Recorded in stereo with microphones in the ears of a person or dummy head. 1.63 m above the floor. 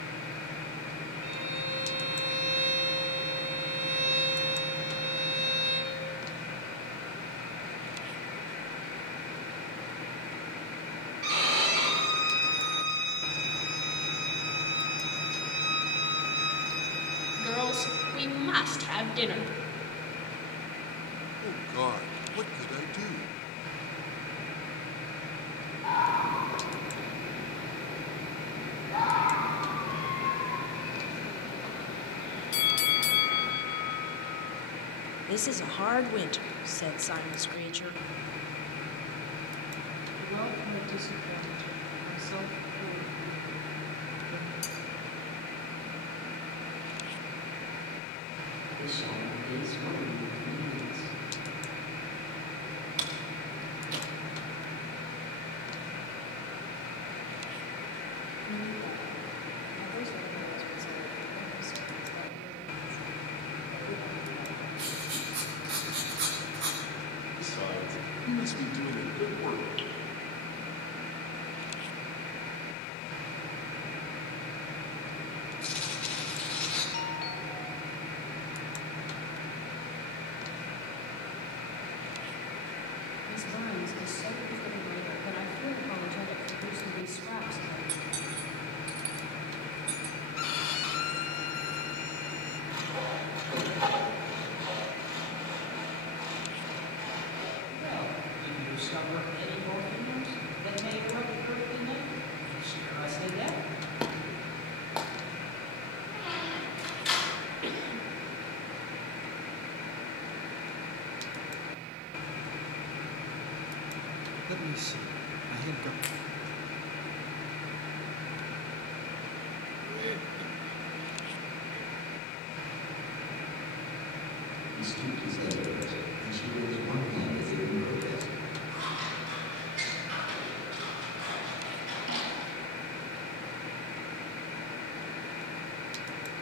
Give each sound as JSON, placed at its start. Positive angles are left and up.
{"t": 1.2, "sound": "a violin", "side_deg": -40, "distance_m": 0.7}
{"t": 11.2, "sound": "a violin", "side_deg": -55, "distance_m": 4.5}
{"t": 17.4, "sound": "a woman speaking", "side_deg": 0, "distance_m": 1.6}
{"t": 21.4, "sound": "a man speaking", "side_deg": 80, "distance_m": 0.6}
{"t": 25.8, "sound": "a scream", "side_deg": 25, "distance_m": 5.5}
{"t": 32.5, "sound": "a bell", "side_deg": 50, "distance_m": 0.8}
{"t": 35.3, "sound": "a woman speaking", "side_deg": 70, "distance_m": 0.7}
{"t": 40.2, "sound": "a woman speaking", "side_deg": -65, "distance_m": 1.5}
{"t": 44.6, "sound": "cutlery clinking", "side_deg": 65, "distance_m": 3.0}
{"t": 48.7, "sound": "a man speaking", "side_deg": -80, "distance_m": 7.0}
{"t": 53.0, "sound": "a door slam", "side_deg": -45, "distance_m": 1.8}
{"t": 58.4, "sound": "a woman speaking", "side_deg": 65, "distance_m": 3.5}
{"t": 64.8, "sound": "writing", "side_deg": -55, "distance_m": 1.8}
{"t": 67.4, "sound": "a man speaking", "side_deg": 50, "distance_m": 2.5}
{"t": 69.8, "sound": "dripping", "side_deg": 0, "distance_m": 0.8}
{"t": 75.6, "sound": "tearing paper", "side_deg": 10, "distance_m": 4.0}
{"t": 76.9, "sound": "a doorbell", "side_deg": 50, "distance_m": 1.2}
{"t": 83.3, "sound": "a woman speaking", "side_deg": 40, "distance_m": 3.5}
{"t": 87.9, "sound": "cutlery clinking", "side_deg": -45, "distance_m": 0.9}
{"t": 90.4, "sound": "a violin", "side_deg": 75, "distance_m": 1.6}
{"t": 92.7, "sound": "sawing", "side_deg": -20, "distance_m": 5.5}
{"t": 97.7, "sound": "a man speaking", "side_deg": -70, "distance_m": 6.0}
{"t": 104.0, "sound": "an explosion", "side_deg": -5, "distance_m": 1.2}
{"t": 106.1, "sound": "a squeak", "side_deg": 0, "distance_m": 4.0}
{"t": 107.6, "sound": "a cough", "side_deg": -40, "distance_m": 2.0}
{"t": 114.5, "sound": "a man speaking", "side_deg": -50, "distance_m": 0.7}
{"t": 116.0, "sound": "a finger snap", "side_deg": 30, "distance_m": 1.2}
{"t": 119.8, "sound": "laughter", "side_deg": -25, "distance_m": 0.7}
{"t": 124.8, "sound": "a man speaking", "side_deg": -80, "distance_m": 7.0}
{"t": 128.7, "sound": "scissors", "side_deg": -75, "distance_m": 5.5}